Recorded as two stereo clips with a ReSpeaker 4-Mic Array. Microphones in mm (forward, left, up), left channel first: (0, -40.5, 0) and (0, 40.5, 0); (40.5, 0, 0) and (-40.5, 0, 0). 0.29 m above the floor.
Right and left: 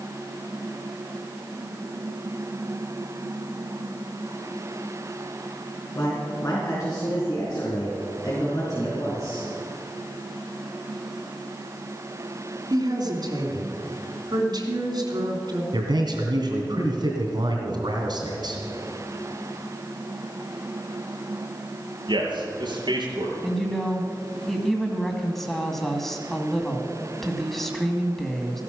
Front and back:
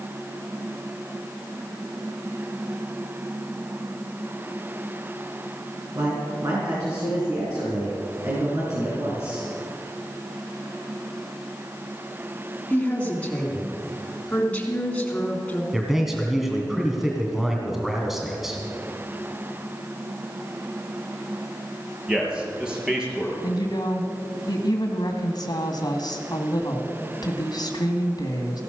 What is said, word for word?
Why, my patch as soon as the X are ready, and you'll hunt him at once. He hesitated. Her tears dropped up. Their banks are usually pretty thickly lined with rattlesnakes. Yes, the spaceport. And you know, he even reconciles us a little to these streaming days.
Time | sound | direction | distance
6.0 | a man speaking | 140° right | 4.5 m
12.7 | a woman speaking | 70° left | 3 m
15.7 | a man speaking | 95° left | 2.5 m
22.1 | a man speaking | 100° left | 4.5 m
23.4 | a woman speaking | 5° right | 2 m